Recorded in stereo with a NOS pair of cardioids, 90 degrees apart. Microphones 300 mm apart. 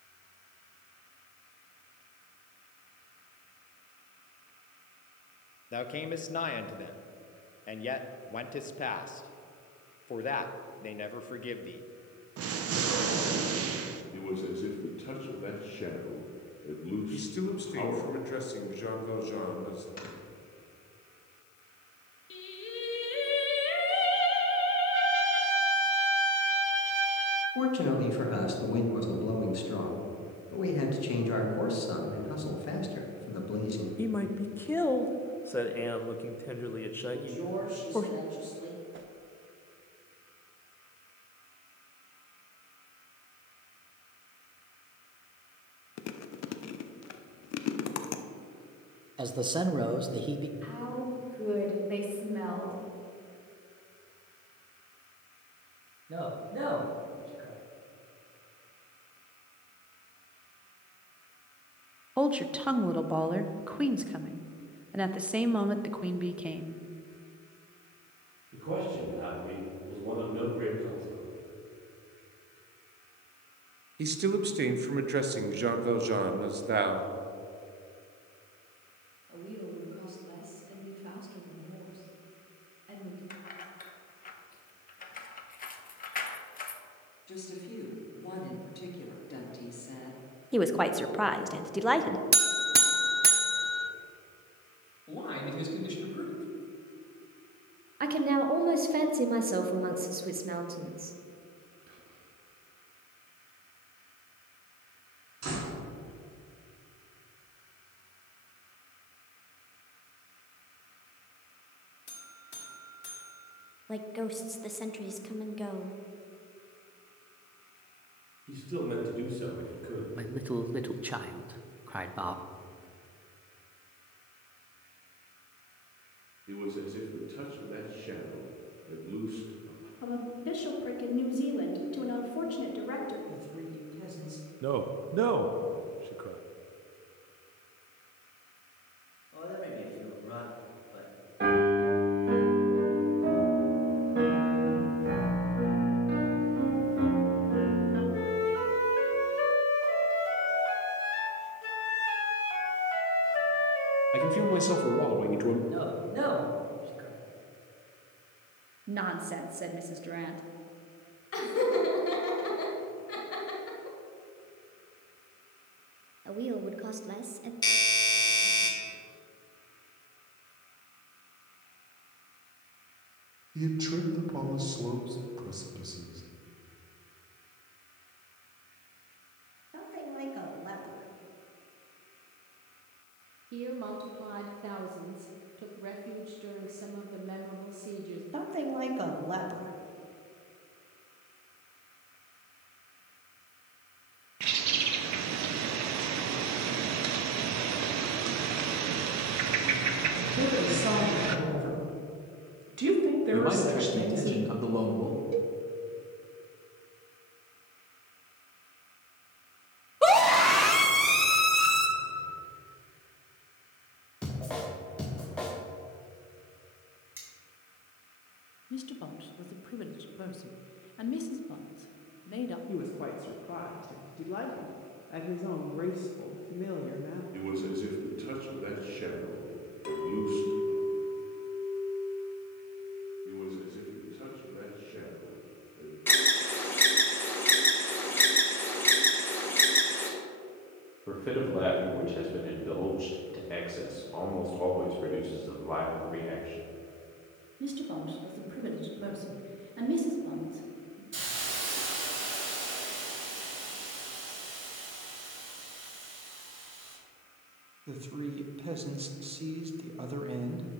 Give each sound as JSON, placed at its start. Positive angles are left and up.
{"t": 5.7, "sound": "a man speaking", "azimuth_deg": 30, "distance_m": 0.6}
{"t": 12.4, "sound": "an explosion", "azimuth_deg": -55, "distance_m": 0.7}
{"t": 14.1, "sound": "a man speaking", "azimuth_deg": 25, "distance_m": 0.8}
{"t": 17.1, "sound": "a man speaking", "azimuth_deg": 35, "distance_m": 1.3}
{"t": 20.0, "sound": "snoring", "azimuth_deg": 30, "distance_m": 1.7}
{"t": 22.3, "sound": "singing", "azimuth_deg": 45, "distance_m": 1.2}
{"t": 24.9, "sound": "a trumpet", "azimuth_deg": -45, "distance_m": 1.1}
{"t": 27.6, "sound": "a man speaking", "azimuth_deg": 60, "distance_m": 1.5}
{"t": 34.0, "sound": "a man speaking", "azimuth_deg": 10, "distance_m": 0.8}
{"t": 37.1, "sound": "a man speaking", "azimuth_deg": -25, "distance_m": 3.0}
{"t": 38.9, "sound": "a whoosh", "azimuth_deg": -45, "distance_m": 0.6}
{"t": 46.0, "sound": "chewing", "azimuth_deg": 60, "distance_m": 0.6}
{"t": 49.2, "sound": "a man speaking", "azimuth_deg": -15, "distance_m": 0.7}
{"t": 50.6, "sound": "a woman speaking", "azimuth_deg": -5, "distance_m": 2.5}
{"t": 56.1, "sound": "a man speaking", "azimuth_deg": -45, "distance_m": 1.4}
{"t": 62.2, "sound": "a woman speaking", "azimuth_deg": -5, "distance_m": 0.5}
{"t": 68.5, "sound": "a man speaking", "azimuth_deg": -40, "distance_m": 2.5}
{"t": 74.0, "sound": "a man speaking", "azimuth_deg": -35, "distance_m": 0.8}
{"t": 79.3, "sound": "a woman speaking", "azimuth_deg": -30, "distance_m": 2.5}
{"t": 83.3, "sound": "keys jangling", "azimuth_deg": 30, "distance_m": 0.9}
{"t": 87.3, "sound": "a woman speaking", "azimuth_deg": 35, "distance_m": 2.0}
{"t": 90.5, "sound": "a woman speaking", "azimuth_deg": 0, "distance_m": 0.7}
{"t": 92.3, "sound": "a buzzer", "azimuth_deg": -35, "distance_m": 0.8}
{"t": 95.1, "sound": "a man speaking", "azimuth_deg": 15, "distance_m": 3.0}
{"t": 98.0, "sound": "a woman speaking", "azimuth_deg": -30, "distance_m": 0.9}
{"t": 101.9, "sound": "whispering", "azimuth_deg": -70, "distance_m": 0.9}
{"t": 105.4, "sound": "a door slam", "azimuth_deg": -60, "distance_m": 2.0}
{"t": 112.1, "sound": "a buzzer", "azimuth_deg": 40, "distance_m": 2.0}
{"t": 113.9, "sound": "a woman speaking", "azimuth_deg": 0, "distance_m": 1.0}
{"t": 118.5, "sound": "a man speaking", "azimuth_deg": -30, "distance_m": 2.5}
{"t": 120.1, "sound": "a man speaking", "azimuth_deg": -5, "distance_m": 0.6}
{"t": 126.5, "sound": "a man speaking", "azimuth_deg": -35, "distance_m": 1.1}
{"t": 130.0, "sound": "a woman speaking", "azimuth_deg": 55, "distance_m": 1.8}
{"t": 133.3, "sound": "a man speaking", "azimuth_deg": -55, "distance_m": 2.5}
{"t": 134.6, "sound": "a man speaking", "azimuth_deg": -65, "distance_m": 0.5}
{"t": 139.3, "sound": "a man speaking", "azimuth_deg": 45, "distance_m": 1.7}
{"t": 141.4, "sound": "a piano", "azimuth_deg": -40, "distance_m": 1.5}
{"t": 148.1, "sound": "a flute", "azimuth_deg": 50, "distance_m": 1.4}
{"t": 154.1, "sound": "a man speaking", "azimuth_deg": 25, "distance_m": 0.9}
{"t": 155.7, "sound": "a man speaking", "azimuth_deg": -50, "distance_m": 1.7}
{"t": 158.9, "sound": "a woman speaking", "azimuth_deg": -35, "distance_m": 0.7}
{"t": 161.3, "sound": "laughter", "azimuth_deg": 50, "distance_m": 2.0}
{"t": 166.2, "sound": "a woman speaking", "azimuth_deg": -35, "distance_m": 0.7}
{"t": 167.6, "sound": "a doorbell", "azimuth_deg": 15, "distance_m": 1.5}
{"t": 173.6, "sound": "a man speaking", "azimuth_deg": -15, "distance_m": 1.6}
{"t": 179.7, "sound": "a woman speaking", "azimuth_deg": -30, "distance_m": 1.8}
{"t": 183.5, "sound": "a woman speaking", "azimuth_deg": -65, "distance_m": 0.8}
{"t": 188.3, "sound": "a woman speaking", "azimuth_deg": -20, "distance_m": 1.2}
{"t": 194.4, "sound": "a bird", "azimuth_deg": -65, "distance_m": 0.6}
{"t": 200.4, "sound": "a woman speaking", "azimuth_deg": -40, "distance_m": 1.5}
{"t": 203.3, "sound": "a man speaking", "azimuth_deg": -10, "distance_m": 1.2}
{"t": 205.3, "sound": "a cowbell", "azimuth_deg": -70, "distance_m": 0.7}
{"t": 210.0, "sound": "a scream", "azimuth_deg": 0, "distance_m": 2.0}
{"t": 214.2, "sound": "a man speaking", "azimuth_deg": 5, "distance_m": 0.7}
{"t": 217.2, "sound": "cutlery clinking", "azimuth_deg": -10, "distance_m": 3.0}
{"t": 218.7, "sound": "a woman speaking", "azimuth_deg": 50, "distance_m": 0.8}
{"t": 222.7, "sound": "a woman speaking", "azimuth_deg": 40, "distance_m": 0.8}
{"t": 227.3, "sound": "a man speaking", "azimuth_deg": -30, "distance_m": 1.8}
{"t": 229.8, "sound": "a clink", "azimuth_deg": 65, "distance_m": 2.0}
{"t": 233.2, "sound": "a man speaking", "azimuth_deg": -30, "distance_m": 2.0}
{"t": 236.1, "sound": "an alarm", "azimuth_deg": 5, "distance_m": 1.2}
{"t": 241.1, "sound": "a man speaking", "azimuth_deg": 5, "distance_m": 1.6}
{"t": 247.6, "sound": "a woman speaking", "azimuth_deg": -40, "distance_m": 2.0}
{"t": 251.1, "sound": "a hiss", "azimuth_deg": -40, "distance_m": 1.8}
{"t": 257.9, "sound": "a man speaking", "azimuth_deg": -20, "distance_m": 1.0}